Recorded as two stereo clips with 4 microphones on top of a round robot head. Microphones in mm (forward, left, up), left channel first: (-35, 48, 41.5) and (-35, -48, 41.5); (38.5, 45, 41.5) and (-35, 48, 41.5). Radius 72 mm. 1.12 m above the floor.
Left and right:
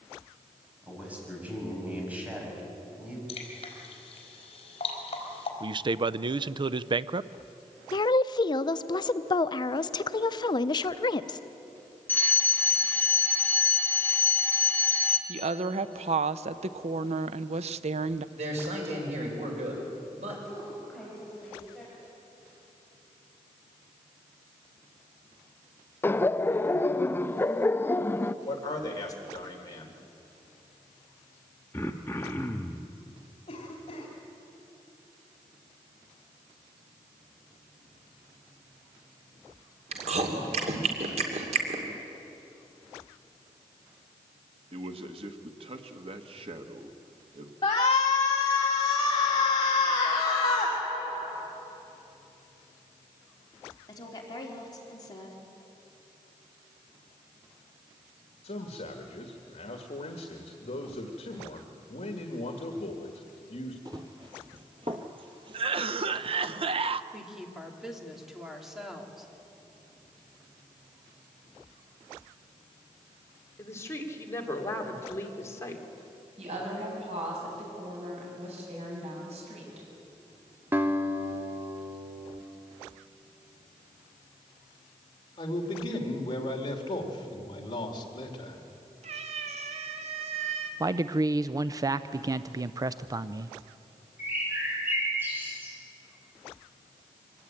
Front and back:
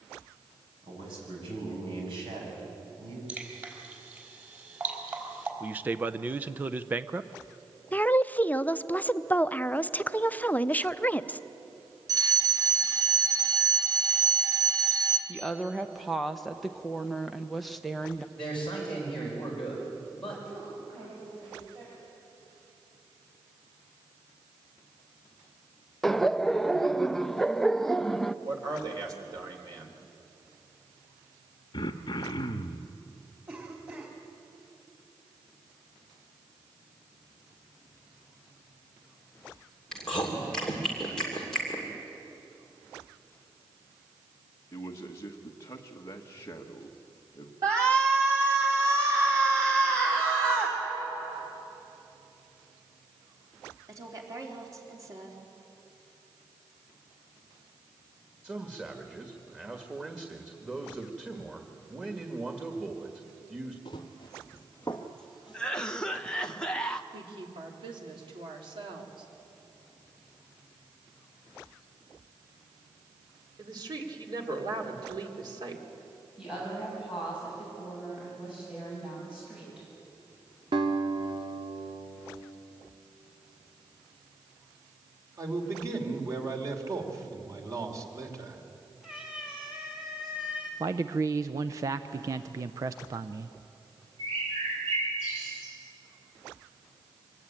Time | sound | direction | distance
0.8 | a man speaking | 165° right | 8 m
3.3 | dripping | 120° left | 4.5 m
5.6 | a man speaking | 115° right | 0.5 m
7.9 | a woman speaking | 60° left | 0.6 m
12.1 | a fire alarm | 155° left | 1.9 m
15.3 | a woman speaking | 90° right | 0.7 m
18.4 | a man speaking | 85° right | 6 m
20.4 | a woman speaking | 175° left | 7 m
26.0 | laughter | 80° left | 0.5 m
28.4 | a man speaking | 140° left | 3.5 m
31.7 | throat clearing | 15° left | 0.8 m
33.5 | a cough | 115° left | 3.5 m
39.9 | chewing | 85° right | 2.5 m
44.7 | a man speaking | 60° right | 1.7 m
47.6 | a shout | 135° left | 2.5 m
53.9 | a woman speaking | 140° left | 3.5 m
58.4 | a man speaking | 105° left | 1.8 m
63.9 | running footsteps | 30° right | 1.5 m
65.5 | a cough | 80° right | 0.9 m
67.1 | a woman speaking | 175° right | 3 m
73.6 | a woman speaking | 150° left | 3 m
76.4 | a woman speaking | 100° right | 8.5 m
80.7 | a guitar | 160° right | 1.9 m
85.4 | a man speaking | 135° left | 3 m
89.0 | a cat meowing | 95° right | 3 m
90.8 | a man speaking | 140° right | 0.5 m
94.2 | a bird | 160° right | 8.5 m